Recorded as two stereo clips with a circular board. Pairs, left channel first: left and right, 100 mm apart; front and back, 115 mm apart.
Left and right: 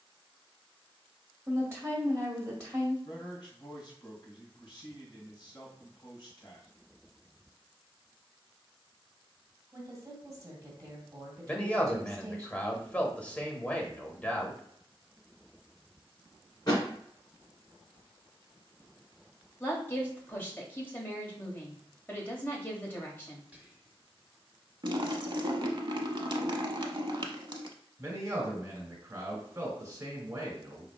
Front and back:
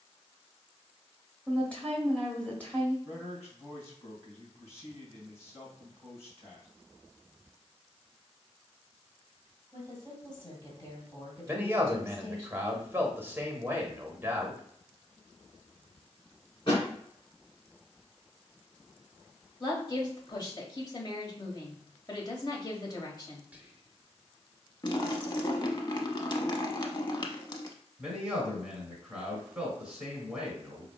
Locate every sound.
1.5 s a woman speaking: 70° right, 1.4 m
3.0 s a man speaking: 60° left, 2.5 m
9.7 s a woman speaking: 50° right, 1.5 m
11.5 s a man speaking: 145° left, 0.9 m
16.7 s a thud: 40° left, 1.8 m
19.6 s a woman speaking: 30° left, 1.2 m
23.5 s whispering: 135° right, 0.9 m
24.8 s a splash: 50° right, 0.6 m
28.0 s a man speaking: 110° right, 1.5 m